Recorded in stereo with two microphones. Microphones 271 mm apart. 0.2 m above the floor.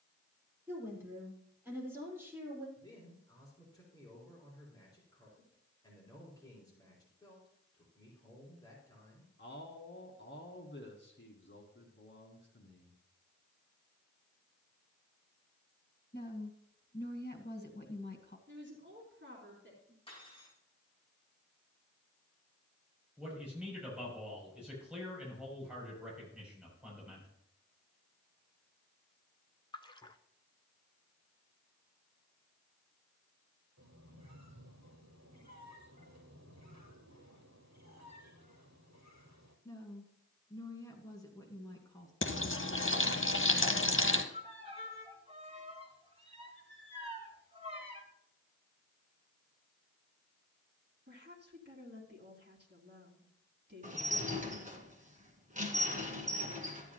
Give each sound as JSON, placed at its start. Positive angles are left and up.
{"t": 0.7, "sound": "a woman speaking", "side_deg": -10, "distance_m": 5.0}
{"t": 2.8, "sound": "a man speaking", "side_deg": 15, "distance_m": 4.0}
{"t": 9.4, "sound": "a man speaking", "side_deg": 45, "distance_m": 1.7}
{"t": 16.1, "sound": "a woman speaking", "side_deg": 40, "distance_m": 1.6}
{"t": 18.5, "sound": "a woman speaking", "side_deg": -45, "distance_m": 3.0}
{"t": 20.1, "sound": "cutlery clinking", "side_deg": 20, "distance_m": 6.0}
{"t": 23.2, "sound": "a man speaking", "side_deg": -5, "distance_m": 5.5}
{"t": 29.7, "sound": "a splash", "side_deg": 15, "distance_m": 0.6}
{"t": 33.8, "sound": "a squeak", "side_deg": -75, "distance_m": 1.7}
{"t": 39.6, "sound": "a woman speaking", "side_deg": 10, "distance_m": 1.9}
{"t": 42.2, "sound": "frying", "side_deg": 50, "distance_m": 1.2}
{"t": 44.3, "sound": "a violin", "side_deg": -20, "distance_m": 1.4}
{"t": 51.1, "sound": "a woman speaking", "side_deg": -40, "distance_m": 2.0}
{"t": 53.8, "sound": "dishes clattering", "side_deg": -30, "distance_m": 1.6}